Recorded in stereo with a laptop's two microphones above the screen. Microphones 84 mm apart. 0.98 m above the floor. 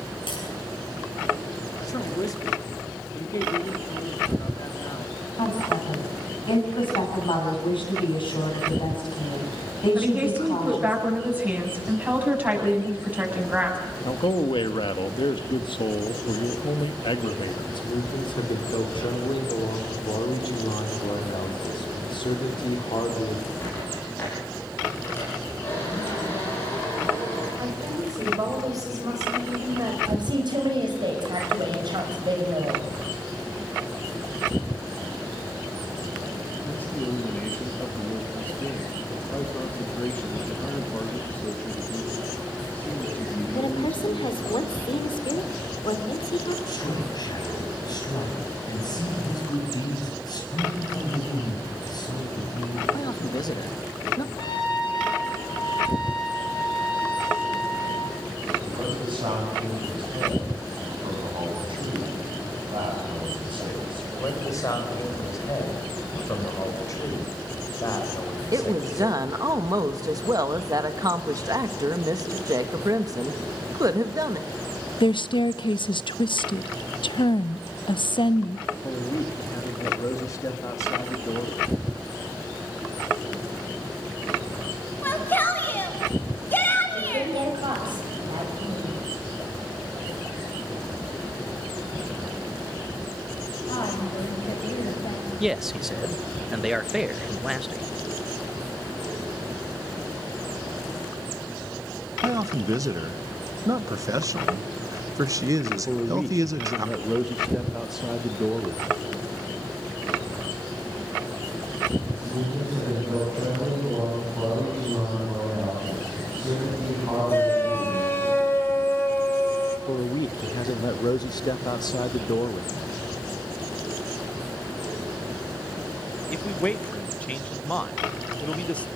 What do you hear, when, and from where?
0.3 s tapping: 75° left (ahead or behind), 8.5 m
1.8 s a man speaking: 45° left (ahead or behind), 2.5 m
5.4 s a woman speaking: 85° left, 8.5 m
9.9 s a woman speaking: 20° right (ahead or behind), 8 m
14.0 s a man speaking: 75° left (ahead or behind), 1.2 m
17.7 s a man speaking: 75° left (ahead or behind), 3 m
23.6 s a squeak: 25° left (ahead or behind), 9.5 m
27.6 s a woman speaking: 45° right (ahead or behind), 5.5 m
30.1 s a woman speaking: 65° right (ahead or behind), 5 m
36.7 s a man speaking: 20° left (ahead or behind), 1.7 m
43.5 s a woman speaking: 75° left (ahead or behind), 2.5 m
46.7 s a man speaking: 55° left (ahead or behind), 6.5 m
52.9 s a man speaking: 55° left (ahead or behind), 1.3 m
54.4 s a trumpet: 60° left (ahead or behind), 7.5 m
58.6 s a man speaking: 85° right, 9 m
64.1 s a man speaking: 40° left (ahead or behind), 4 m
68.5 s a woman speaking: 45° right (ahead or behind), 1.2 m
75.0 s a woman speaking: 75° left (ahead or behind), 0.6 m
78.8 s a man speaking: 40° left (ahead or behind), 1.9 m
85.0 s a shout: 25° left (ahead or behind), 2.5 m
86.9 s a woman speaking: 70° right (ahead or behind), 5.5 m
93.7 s a woman speaking: 55° left (ahead or behind), 6 m
95.4 s a man speaking: 5° right (ahead or behind), 0.6 m
102.2 s a man speaking: 40° right (ahead or behind), 0.7 m
105.9 s a man speaking: 5° right (ahead or behind), 0.8 m
112.1 s a man speaking: 30° right (ahead or behind), 8.5 m
117.3 s a shout: 25° left (ahead or behind), 5.5 m
119.9 s a man speaking: 55° left (ahead or behind), 0.6 m
126.3 s a man speaking: 15° left (ahead or behind), 0.8 m